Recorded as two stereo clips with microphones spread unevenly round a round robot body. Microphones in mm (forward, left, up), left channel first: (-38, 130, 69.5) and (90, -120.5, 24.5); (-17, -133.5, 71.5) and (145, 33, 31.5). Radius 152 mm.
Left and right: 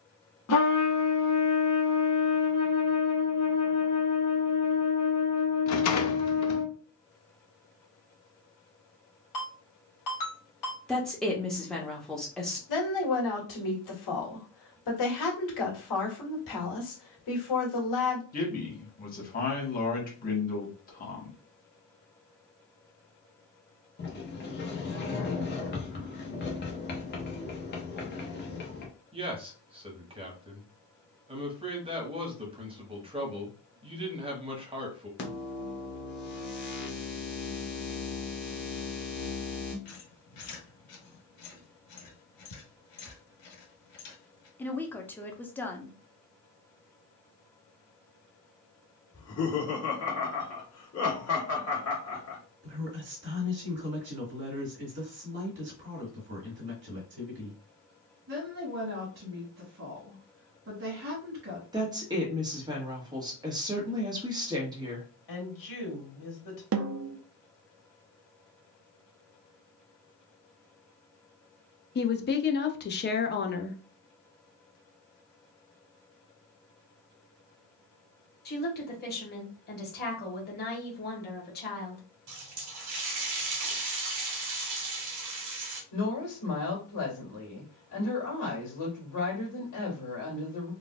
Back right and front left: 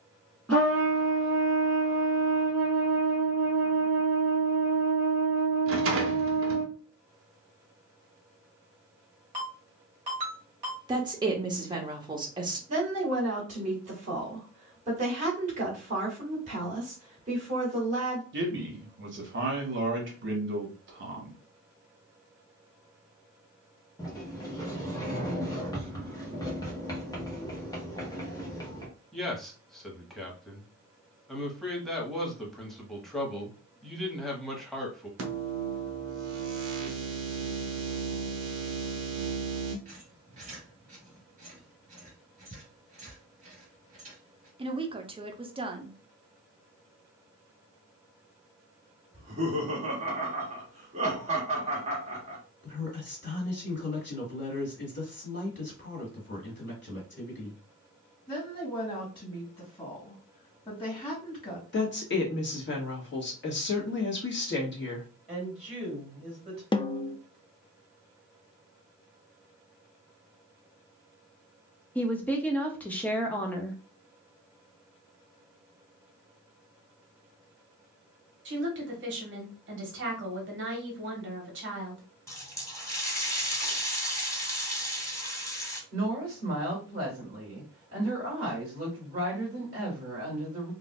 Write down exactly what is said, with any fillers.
That's it, Missus Van Raffles. As then they went out to meet the foe, but they hadn't got far from the palace before the lad... Gibby was a fine, large, brindled Tom. Yes, said the captain. I'm afraid that was the principal trouble. You didn't have much heart for... In a week or two it was done. Her astonishing collection of letters is the slightest product of her intellectual activity. Then they went out to meet the foe, but they hadn't got... That's it, Missus Van Raffles, as certainly as we stand here. And June is the... T he was big enough to share honor. She looked at the fisherman and his tackle with the naive wonder of a child. Nora smiled pleasantly, and her eyes looked brighter than ever under the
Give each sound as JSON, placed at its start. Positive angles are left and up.
{"t": 0.5, "sound": "a trumpet", "azimuth_deg": 145, "distance_m": 0.9}
{"t": 5.7, "sound": "a rattle", "azimuth_deg": 80, "distance_m": 0.7}
{"t": 9.3, "sound": "a ringtone", "azimuth_deg": 110, "distance_m": 2.0}
{"t": 10.9, "sound": "a woman speaking", "azimuth_deg": 15, "distance_m": 0.8}
{"t": 12.7, "sound": "a woman speaking", "azimuth_deg": 105, "distance_m": 1.9}
{"t": 18.3, "sound": "a man speaking", "azimuth_deg": 55, "distance_m": 1.6}
{"t": 24.0, "sound": "a sliding door", "azimuth_deg": 145, "distance_m": 1.0}
{"t": 29.1, "sound": "a man speaking", "azimuth_deg": -30, "distance_m": 1.3}
{"t": 35.2, "sound": "a microwave", "azimuth_deg": 60, "distance_m": 1.1}
{"t": 39.9, "sound": "a squeak", "azimuth_deg": 115, "distance_m": 2.0}
{"t": 44.6, "sound": "a woman speaking", "azimuth_deg": 25, "distance_m": 0.7}
{"t": 49.1, "sound": "laughter", "azimuth_deg": 95, "distance_m": 1.9}
{"t": 52.6, "sound": "a woman speaking", "azimuth_deg": -95, "distance_m": 2.0}
{"t": 58.3, "sound": "a woman speaking", "azimuth_deg": -60, "distance_m": 1.5}
{"t": 61.7, "sound": "a woman speaking", "azimuth_deg": -120, "distance_m": 1.4}
{"t": 65.3, "sound": "a woman speaking", "azimuth_deg": 110, "distance_m": 2.0}
{"t": 66.7, "sound": "a snare drum", "azimuth_deg": -60, "distance_m": 0.5}
{"t": 72.0, "sound": "a woman speaking", "azimuth_deg": 130, "distance_m": 0.6}
{"t": 78.5, "sound": "a woman speaking", "azimuth_deg": 60, "distance_m": 1.4}
{"t": 82.3, "sound": "a running tap", "azimuth_deg": -55, "distance_m": 1.1}
{"t": 85.9, "sound": "a woman speaking", "azimuth_deg": 105, "distance_m": 2.0}